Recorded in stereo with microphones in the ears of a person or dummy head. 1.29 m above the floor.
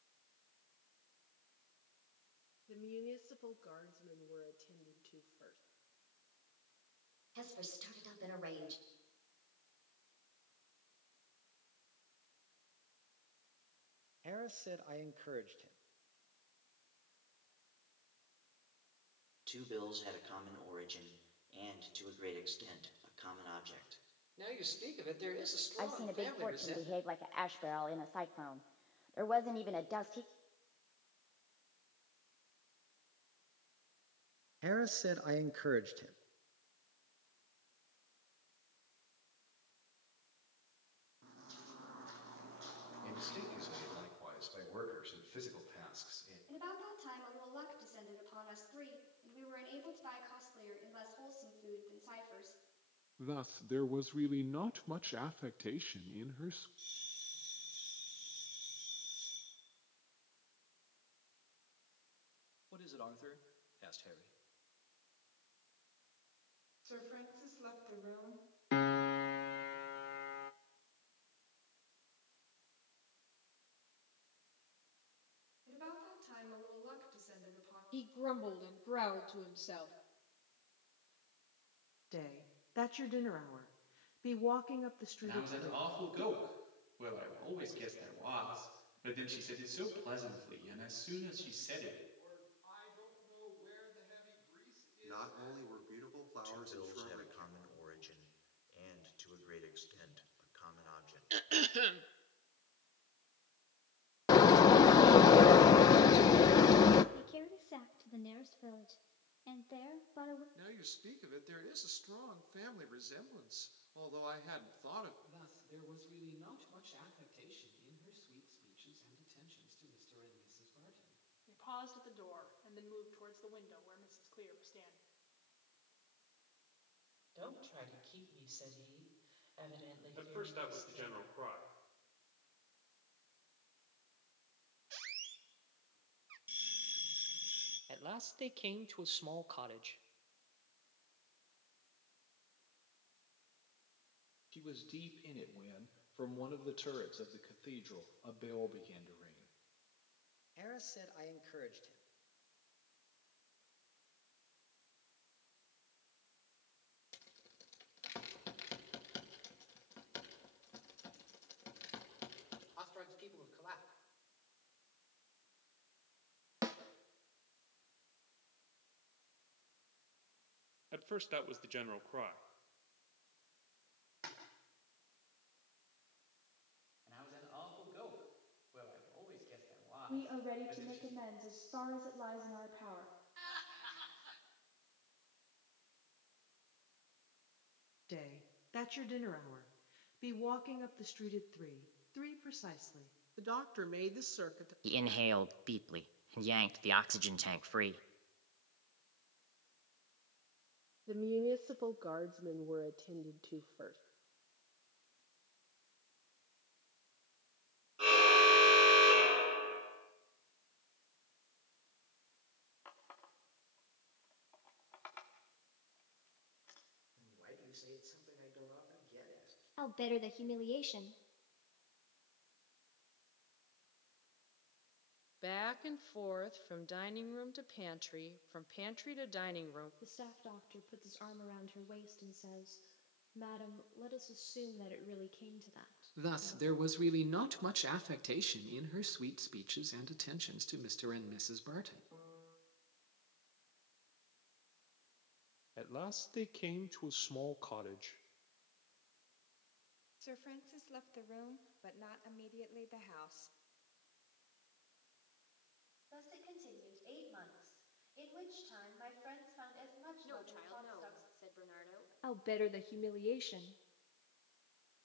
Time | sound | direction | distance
2.7 | a woman speaking | 85° left | 1.7 m
7.3 | a woman speaking | 65° right (ahead or behind) | 5 m
14.2 | a man speaking | 45° right (ahead or behind) | 0.7 m
19.5 | a man speaking | 30° right (ahead or behind) | 4 m
24.4 | a man speaking | 30° right (ahead or behind) | 4.5 m
25.8 | a woman speaking | 5° right (ahead or behind) | 0.9 m
34.6 | a man speaking | 60° right (ahead or behind) | 0.5 m
41.2 | footsteps | 60° right (ahead or behind) | 2.5 m
43.0 | a man speaking | 35° right (ahead or behind) | 7.5 m
46.5 | a woman speaking | 30° right (ahead or behind) | 10 m
53.2 | a man speaking | 10° right (ahead or behind) | 0.5 m
56.8 | a bell | 20° right (ahead or behind) | 6 m
62.7 | a man speaking | 80° left | 1.8 m
66.8 | a woman speaking | 85° right | 6.5 m
68.7 | a piano | 55° left (ahead or behind) | 0.7 m
75.7 | a woman speaking | 60° right (ahead or behind) | 9.5 m
77.9 | a woman speaking | 35° left (ahead or behind) | 1.9 m
82.1 | a woman speaking | 85° left | 1.4 m
85.2 | a man speaking | 45° right (ahead or behind) | 9.5 m
92.2 | a woman speaking | 90° right | 8.5 m
95.0 | a man speaking | 80° right | 3.5 m
96.4 | a man speaking | 80° left | 4.5 m
101.3 | throat clearing | 40° right (ahead or behind) | 0.6 m
104.3 | a door slam | 30° left (ahead or behind) | 0.8 m
107.1 | a woman speaking | 30° left (ahead or behind) | 1.1 m
110.5 | a man speaking | 75° right (ahead or behind) | 1.9 m
115.2 | a man speaking | 45° right (ahead or behind) | 7 m
121.5 | a woman speaking | 20° left (ahead or behind) | 3 m
127.3 | a woman speaking | 25° right (ahead or behind) | 7 m
130.2 | a man speaking | 40° right (ahead or behind) | 4 m
134.9 | a squeak | 60° right (ahead or behind) | 0.5 m
136.5 | a bell | 10° right (ahead or behind) | 0.9 m
137.9 | a man speaking | 35° right (ahead or behind) | 0.8 m
144.5 | a man speaking | 25° left (ahead or behind) | 1.9 m
150.6 | a man speaking | 55° left (ahead or behind) | 2 m
157.1 | a rattle | 20° left (ahead or behind) | 2.5 m
162.8 | a man speaking | centre (ahead or behind) | 5 m
166.6 | a snare drum | 15° right (ahead or behind) | 1.4 m
170.9 | a man speaking | 35° right (ahead or behind) | 1.1 m
174.2 | a splash | 55° right (ahead or behind) | 4.5 m
177.1 | a man speaking | 15° right (ahead or behind) | 7 m
180.1 | a woman speaking | 25° right (ahead or behind) | 3 m
183.4 | laughter | 70° right (ahead or behind) | 4.5 m
188.1 | a woman speaking | 55° left (ahead or behind) | 1.6 m
193.4 | a woman speaking | 85° right | 1.1 m
194.8 | a man speaking | 80° right | 0.6 m
201.1 | a woman speaking | 20° right (ahead or behind) | 0.6 m
208.0 | a car horn | 35° right (ahead or behind) | 9.5 m
212.8 | a running tap | 10° left (ahead or behind) | 2.0 m
217.2 | a man speaking | 80° right | 5 m
219.8 | a woman speaking | 55° left (ahead or behind) | 1.1 m
225.4 | a woman speaking | 25° left (ahead or behind) | 1.0 m
230.0 | a woman speaking | 40° left (ahead or behind) | 1.2 m
236.2 | a man speaking | 65° right (ahead or behind) | 1.0 m
242.1 | a piano | 10° right (ahead or behind) | 3 m
245.8 | a man speaking | 30° left (ahead or behind) | 0.5 m
250.2 | a woman speaking | 60° left (ahead or behind) | 2 m
256.1 | a woman speaking | 20° right (ahead or behind) | 9 m
260.2 | a woman speaking | 80° left | 3.5 m
262.2 | a woman speaking | 50° left (ahead or behind) | 0.9 m